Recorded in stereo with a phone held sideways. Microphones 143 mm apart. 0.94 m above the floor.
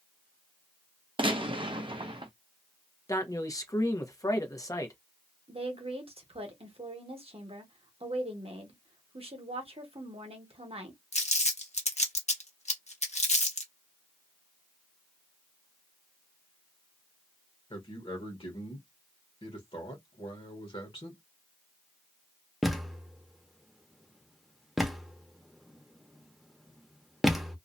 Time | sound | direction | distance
1.2 | a gunshot | 35° right (ahead or behind) | 0.6 m
3.1 | a man speaking | 25° left (ahead or behind) | 0.7 m
5.5 | a woman speaking | 40° right (ahead or behind) | 1.0 m
11.1 | crumpling | 50° left (ahead or behind) | 0.8 m
17.7 | a man speaking | 40° left (ahead or behind) | 1.0 m
22.6 | a thud | centre (ahead or behind) | 0.6 m